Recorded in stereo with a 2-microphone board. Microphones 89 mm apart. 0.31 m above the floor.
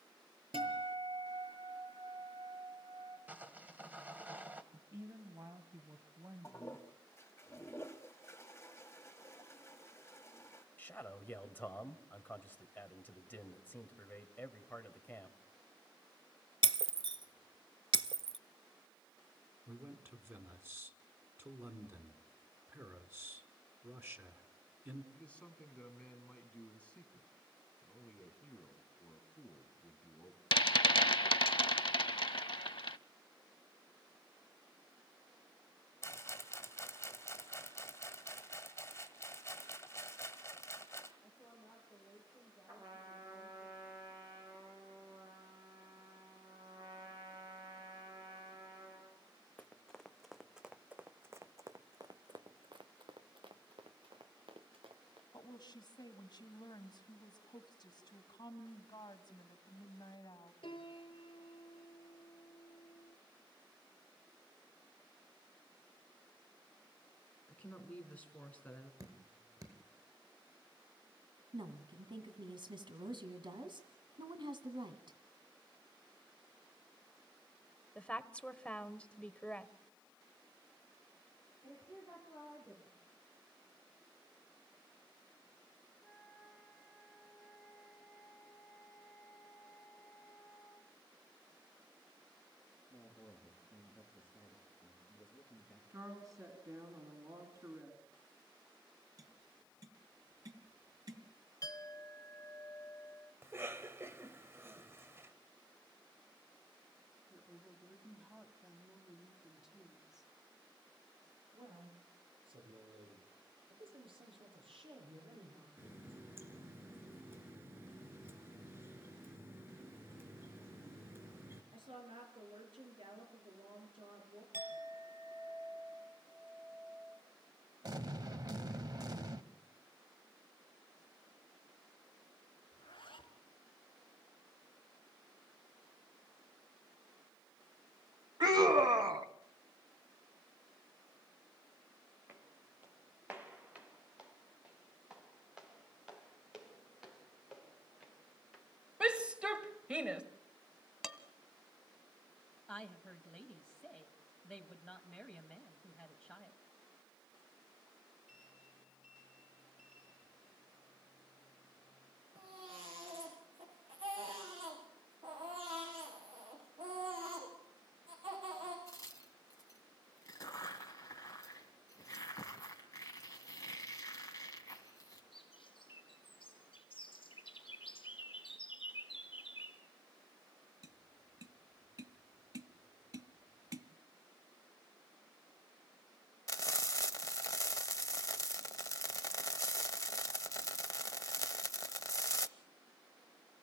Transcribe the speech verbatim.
Even while he was blending. Shadow, yelled Tom, unconsciously adding to the din that seemed to pervade every part of the camp. We went to Venice, to London, Paris, Russia, in... It is something that a man might do in secret. Only a hero or a fool would do openly. What will she say when she learns who was hostess to a common guardsman at the midnight hour? I cannot leave this forest that I live in. No one can think of me as Mister Rosier does. No one has the right. The facts were found to be correct. It appears after all I did it. Charles sat down on a log to rest. Her overburdened heart found no relief in tears. Well, said the old lady, I guess there was some sort of shed here anyhow. I saw Master Lurchin gallop with a long-jawed wolf. Penis. I have heard ladies say they would not marry a man who had a child.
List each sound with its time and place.
0.5 s a guitar: 80° right, 6 m
3.3 s sawing: 20° right (ahead or behind), 1.4 m
4.7 s a man speaking: 35° right (ahead or behind), 1.5 m
6.4 s a toilet flushing: 30° left (ahead or behind), 1.5 m
10.8 s a man speaking: 20° left (ahead or behind), 1.6 m
16.6 s breaking glass: 75° right (ahead or behind), 0.6 m
19.7 s a man speaking: 30° right (ahead or behind), 2.5 m
25.1 s a man speaking: 15° left (ahead or behind), 3 m
30.5 s a rattle: 70° left (ahead or behind), 0.5 m
36.0 s a rattle: 30° left (ahead or behind), 2 m
41.2 s a woman speaking: 10° right (ahead or behind), 6.5 m
42.7 s a trumpet: 45° right (ahead or behind), 8 m
49.6 s running footsteps: 15° left (ahead or behind), 1.3 m; by 55.2 s 80° right, 2.5 m
55.3 s a woman speaking: 55° left (ahead or behind), 2 m
60.6 s a piano: 70° left (ahead or behind), 3.5 m
67.5 s a woman speaking: 20° left (ahead or behind), 3.5 m
69.0 s dripping: 45° right (ahead or behind), 4 m
71.5 s a woman speaking: 65° right (ahead or behind), 2.0 m
78.0 s a woman speaking: 15° left (ahead or behind), 1.1 m
81.6 s a woman speaking: 25° right (ahead or behind), 8 m
86.0 s a flute: 5° right (ahead or behind), 5 m
92.9 s a man speaking: 10° left (ahead or behind), 5.5 m
95.9 s a woman speaking: 40° right (ahead or behind), 3 m
99.2 s tapping: 45° right (ahead or behind), 2 m
101.6 s a clink: 40° left (ahead or behind), 2.5 m
103.4 s a cough: 30° right (ahead or behind), 1.0 m
107.3 s a woman speaking: 5° right (ahead or behind), 1.7 m
111.5 s a man speaking: 80° right, 9.5 m
115.8 s a running tap: 25° right (ahead or behind), 2.5 m
121.7 s a woman speaking: 75° right (ahead or behind), 6 m
124.5 s a clink: 25° right (ahead or behind), 4 m
127.8 s an explosion: 50° right (ahead or behind), 1.2 m
132.7 s a zipper: 75° left (ahead or behind), 1.9 m
138.4 s a scream: 55° right (ahead or behind), 1.8 m
142.3 s footsteps: 25° right (ahead or behind), 3 m; by 148.6 s centre (ahead or behind), 6 m
149.0 s a shout: 15° right (ahead or behind), 1.6 m
151.0 s dishes clattering: 5° right (ahead or behind), 1.6 m
152.7 s a woman speaking: 5° left (ahead or behind), 1.3 m
158.3 s a sliding door: 10° right (ahead or behind), 10 m
162.3 s a baby crying: 85° right, 8 m
168.9 s a crack: 40° left (ahead or behind), 3 m
175.3 s a bird: 70° left (ahead or behind), 4 m
180.8 s tapping: 45° right (ahead or behind), 0.8 m
186.5 s frying: 40° left (ahead or behind), 0.9 m